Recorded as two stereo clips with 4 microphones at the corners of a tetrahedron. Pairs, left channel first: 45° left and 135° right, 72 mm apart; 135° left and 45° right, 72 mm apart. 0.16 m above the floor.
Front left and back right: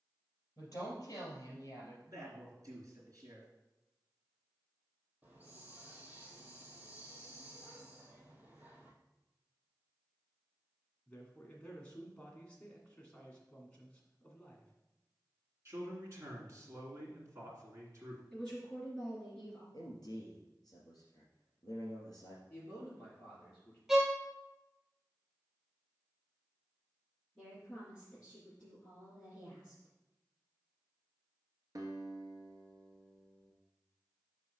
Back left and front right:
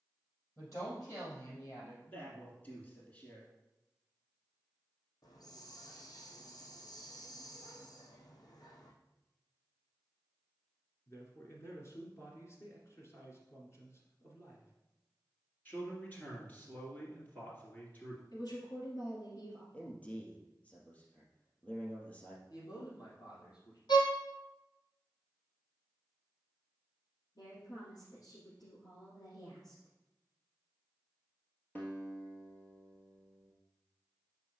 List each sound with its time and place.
0.6 s a woman speaking: 90° left, 4 m
2.0 s a man speaking: 165° right, 3.5 m
5.2 s a hiss: 160° left, 1.2 m
11.1 s a man speaking: 115° left, 1.8 m
15.7 s a man speaking: 165° right, 2 m
18.3 s a woman speaking: 125° left, 2.5 m
19.7 s a man speaking: 70° left, 3.5 m
22.5 s a man speaking: 110° left, 4 m
23.9 s a violin: 140° left, 1.1 m
27.4 s a woman speaking: 125° left, 2.5 m
31.8 s a guitar: 165° right, 1.4 m